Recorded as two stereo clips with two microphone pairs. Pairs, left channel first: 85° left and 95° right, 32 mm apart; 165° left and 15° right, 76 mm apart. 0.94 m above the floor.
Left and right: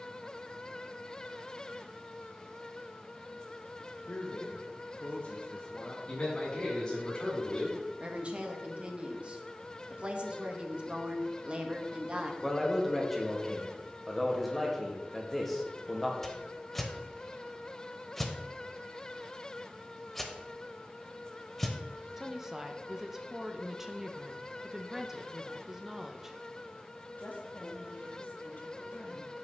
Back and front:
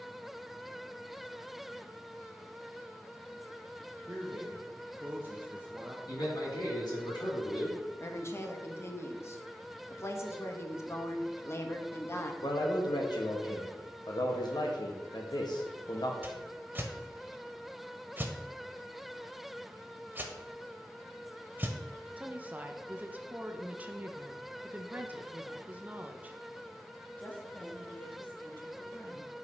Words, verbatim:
He met my Canadians in Latrobe. Reverend Chandler continues. The places where he was born, labored, and died. Well, I will direct you on him, although it is likely that this will not. Sunnyside, with its poor and rich neighborhood, had been rented without his knowledge. Just then,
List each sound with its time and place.
4.1 s a man speaking: 45° left, 0.7 m
6.1 s a man speaking: 145° left, 2.5 m
8.0 s a woman speaking: 145° right, 0.9 m
12.4 s a man speaking: 170° left, 1.2 m
16.2 s a whoosh: 5° left, 0.7 m
22.2 s a woman speaking: 45° right, 0.6 m
27.2 s a woman speaking: 100° left, 1.5 m